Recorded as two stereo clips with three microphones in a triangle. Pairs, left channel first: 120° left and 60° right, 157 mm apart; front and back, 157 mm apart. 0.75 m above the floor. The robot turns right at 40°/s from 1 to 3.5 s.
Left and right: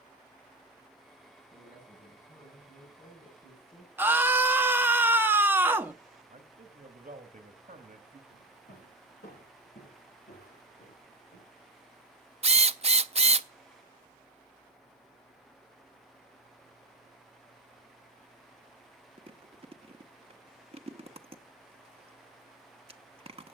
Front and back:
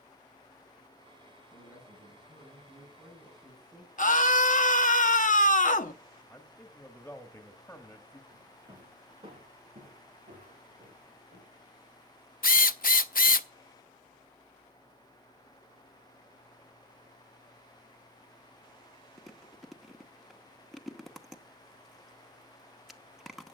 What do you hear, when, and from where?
1.5 s a man speaking: 20° left, 8 m; by 3.9 s 100° left, 8 m
4.0 s a scream: 15° left, 0.9 m
6.3 s a man speaking: 75° right, 1.4 m
8.3 s footsteps: 115° left, 4 m; by 11.4 s 150° left, 5 m
12.4 s a drill: 15° right, 0.5 m
19.2 s chewing: 90° right, 0.9 m